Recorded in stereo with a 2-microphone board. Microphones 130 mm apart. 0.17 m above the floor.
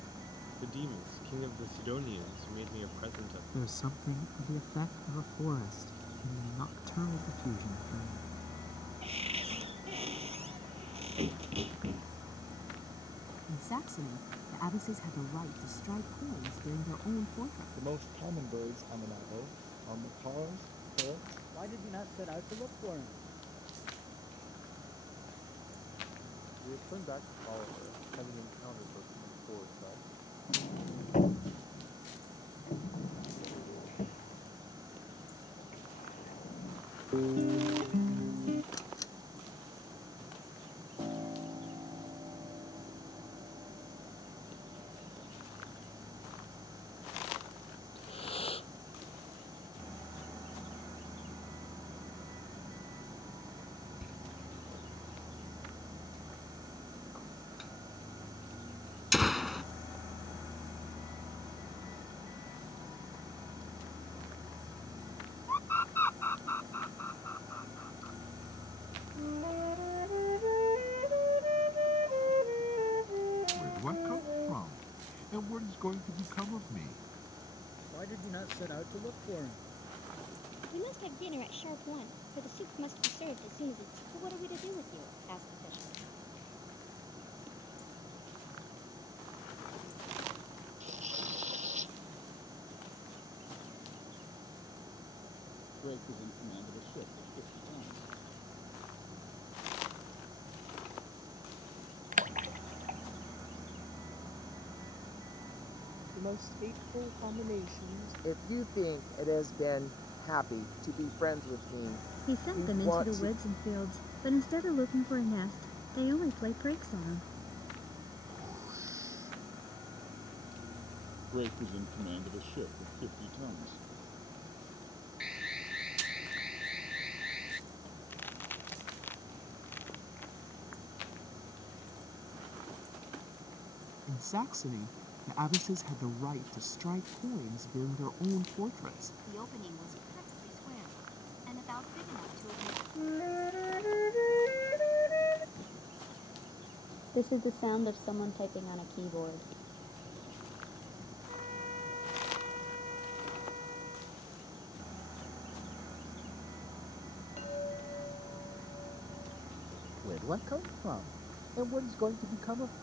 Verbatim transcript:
The Demas, king of the Sidonians, made me a present of... There is something of the effect of a forest in the nocturnal profusion of rain. In Saxony, the abbesses had the right to strike coins during their own fortnight. The most common birds on the Napo are macaws, parrots. Why did you not set out to look for him? We have turned back to follow her, having encountered her from the forest side. Where do I come from? And what is going to become of me? Why did you not set out to look for him? We must have dinner at sharp one, for the soup must be served as soon as it's... But what are we to do with you? Asked the fisherman. Drake was in command of a ship of fifty tons. The most hateful combinations. If you think it has been happy to be friends with me, he sent them into the woods and fields, but instead of looking for a nest, they only play pranks on him. Drake was in command of a ship of fifty tons. In Saxony, the abbesses had the right to strike coins during their own portraits. The opening was perfectly square, and about big enough to admit... This is the sound of someone typing on a keyboard. Where do I come from? And what is going to become of me?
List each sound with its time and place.
0.6 s a man speaking: 50° right (ahead or behind)
3.5 s a man speaking: 30° left (ahead or behind)
9.0 s a cupboard door: 50° right (ahead or behind)
13.5 s a woman speaking: 25° left (ahead or behind)
17.8 s a man speaking: 55° right (ahead or behind)
21.5 s a man speaking: 5° right (ahead or behind)
26.6 s a man speaking: 35° left (ahead or behind)
30.5 s a sliding door: 70° left (ahead or behind)
37.1 s a guitar: 85° right
38.7 s a camera shutter: 30° left (ahead or behind)
41.0 s a piano: 40° right (ahead or behind)
48.0 s breathing: 50° left (ahead or behind)
54.0 s a door slam: centre (ahead or behind)
65.5 s a scream: 20° left (ahead or behind)
69.2 s a flute: 60° right (ahead or behind)
73.5 s a man speaking: 10° left (ahead or behind)
77.9 s a man speaking: 25° left (ahead or behind)
80.7 s a woman speaking: 50° left (ahead or behind)
84.1 s a woman speaking: 15° left (ahead or behind)
90.8 s tearing paper: 65° right (ahead or behind)
95.8 s a man speaking: 45° left (ahead or behind)
102.1 s a splash: 80° right
106.2 s a woman speaking: 75° right (ahead or behind)
108.2 s a woman speaking: 30° left (ahead or behind)
112.3 s a woman speaking: 30° left (ahead or behind)
118.3 s a whoosh: 20° right (ahead or behind)
121.3 s a man speaking: 70° right (ahead or behind)
125.2 s an alarm: 5° right (ahead or behind)
128.1 s a crack: 15° left (ahead or behind)
134.1 s a woman speaking: 25° right (ahead or behind)
139.3 s a woman speaking: 5° left (ahead or behind)
142.9 s a flute: 25° left (ahead or behind)
145.6 s typing on a keyboard: 40° left (ahead or behind)
151.3 s a trumpet: 65° right (ahead or behind)
157.4 s a chime: 60° left (ahead or behind)
160.0 s a man speaking: 30° right (ahead or behind)